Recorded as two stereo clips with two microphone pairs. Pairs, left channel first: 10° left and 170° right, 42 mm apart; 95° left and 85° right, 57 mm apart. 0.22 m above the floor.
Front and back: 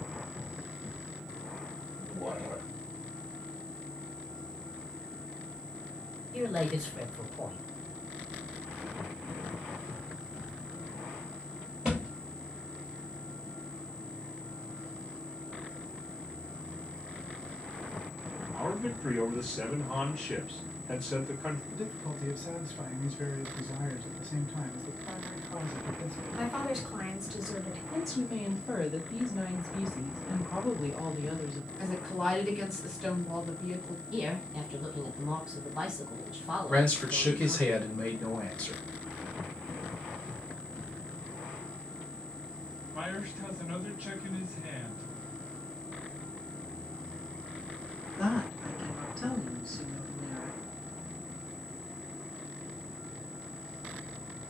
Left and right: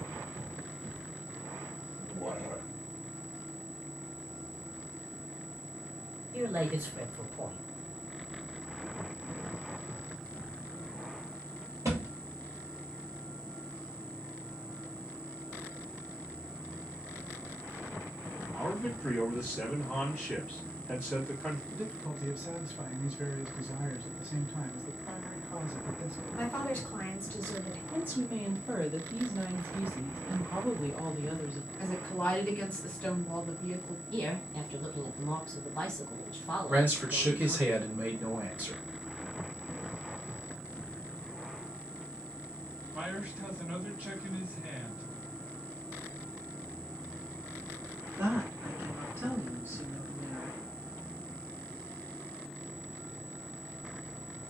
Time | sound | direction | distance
2.0 | a man speaking | 135° right | 1.2 m
6.3 | a man speaking | 85° right | 2 m
11.8 | a thud | 95° right | 1.6 m
18.5 | a man speaking | 40° right | 1.5 m
21.7 | a man speaking | 35° right | 1.6 m
26.3 | a woman speaking | 125° left | 1.0 m
27.9 | a woman speaking | 75° right | 1.1 m
31.8 | a woman speaking | 110° left | 1.0 m
34.1 | a woman speaking | 145° left | 1.3 m
36.7 | a man speaking | 40° right | 1.4 m
42.9 | a man speaking | 125° right | 2 m
48.2 | a woman speaking | 60° right | 2 m